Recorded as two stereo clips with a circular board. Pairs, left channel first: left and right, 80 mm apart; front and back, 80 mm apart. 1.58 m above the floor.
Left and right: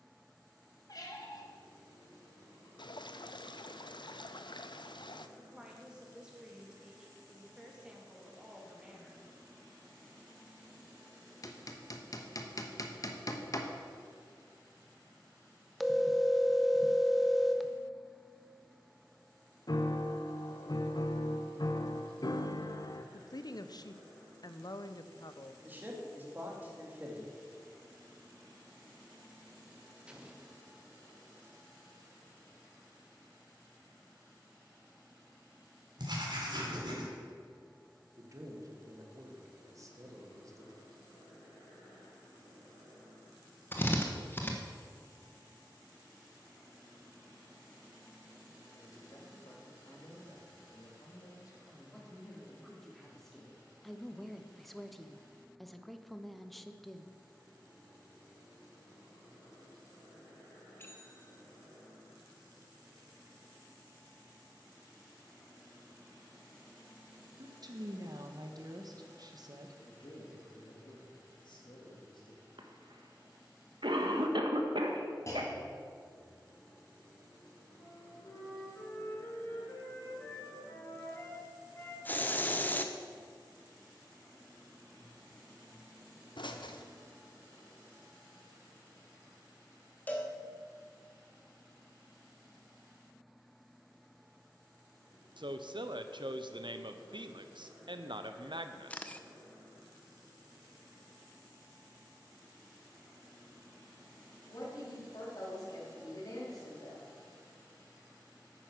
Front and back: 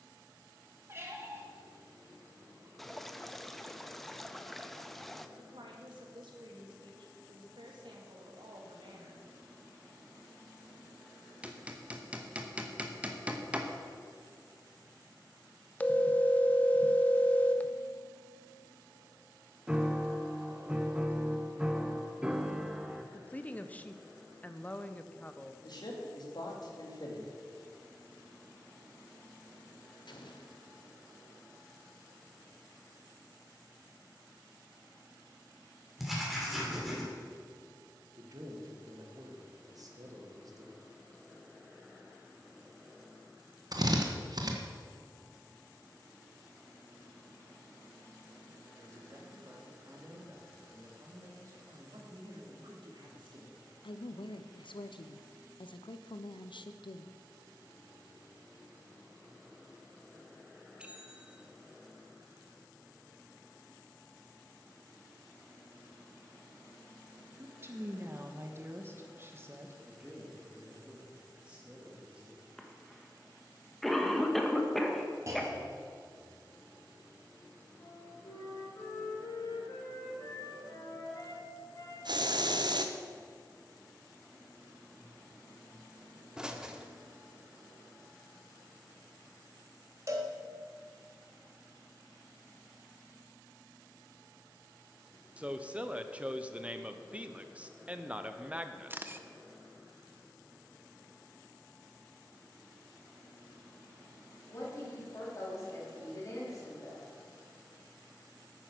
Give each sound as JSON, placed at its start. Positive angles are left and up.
{"t": 0.9, "sound": "a squeak", "azimuth_deg": 125, "distance_m": 1.4}
{"t": 2.8, "sound": "dripping", "azimuth_deg": 90, "distance_m": 0.5}
{"t": 5.4, "sound": "a woman speaking", "azimuth_deg": -170, "distance_m": 2.5}
{"t": 11.4, "sound": "hammering", "azimuth_deg": 115, "distance_m": 1.0}
{"t": 15.8, "sound": "a phone ringing", "azimuth_deg": -5, "distance_m": 0.6}
{"t": 19.7, "sound": "a piano", "azimuth_deg": 105, "distance_m": 0.6}
{"t": 23.1, "sound": "a woman speaking", "azimuth_deg": 70, "distance_m": 0.6}
{"t": 25.6, "sound": "a man speaking", "azimuth_deg": -25, "distance_m": 2.0}
{"t": 30.1, "sound": "an explosion", "azimuth_deg": -15, "distance_m": 1.1}
{"t": 36.0, "sound": "writing", "azimuth_deg": -90, "distance_m": 2.5}
{"t": 38.2, "sound": "a man speaking", "azimuth_deg": -135, "distance_m": 1.6}
{"t": 43.7, "sound": "a drill", "azimuth_deg": 150, "distance_m": 1.2}
{"t": 48.8, "sound": "a man speaking", "azimuth_deg": 130, "distance_m": 2.5}
{"t": 51.7, "sound": "a man speaking", "azimuth_deg": 175, "distance_m": 3.0}
{"t": 53.8, "sound": "a woman speaking", "azimuth_deg": 0, "distance_m": 0.7}
{"t": 60.8, "sound": "a bell", "azimuth_deg": 120, "distance_m": 1.0}
{"t": 67.4, "sound": "a woman speaking", "azimuth_deg": -120, "distance_m": 1.2}
{"t": 69.8, "sound": "a man speaking", "azimuth_deg": 105, "distance_m": 2.5}
{"t": 72.6, "sound": "a cough", "azimuth_deg": -85, "distance_m": 1.5}
{"t": 75.3, "sound": "a clunk", "azimuth_deg": 135, "distance_m": 3.0}
{"t": 77.8, "sound": "a flute", "azimuth_deg": 30, "distance_m": 3.5}
{"t": 82.0, "sound": "a hiss", "azimuth_deg": 155, "distance_m": 0.7}
{"t": 85.0, "sound": "a pop", "azimuth_deg": 100, "distance_m": 0.8}
{"t": 90.1, "sound": "a cowbell", "azimuth_deg": 150, "distance_m": 1.3}
{"t": 95.4, "sound": "a man speaking", "azimuth_deg": -105, "distance_m": 0.7}
{"t": 98.9, "sound": "a camera shutter", "azimuth_deg": 150, "distance_m": 0.6}
{"t": 104.5, "sound": "a woman speaking", "azimuth_deg": 50, "distance_m": 3.5}